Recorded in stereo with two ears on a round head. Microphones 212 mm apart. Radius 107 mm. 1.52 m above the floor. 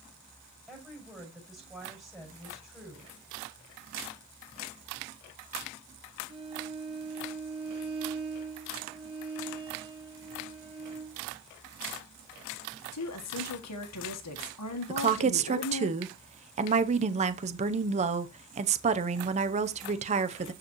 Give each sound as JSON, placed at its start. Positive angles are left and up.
{"t": 0.7, "sound": "a woman speaking", "side_deg": -5, "distance_m": 6.5}
{"t": 6.3, "sound": "a violin", "side_deg": -25, "distance_m": 3.0}
{"t": 12.9, "sound": "a woman speaking", "side_deg": 85, "distance_m": 1.4}
{"t": 14.9, "sound": "a woman speaking", "side_deg": -30, "distance_m": 0.8}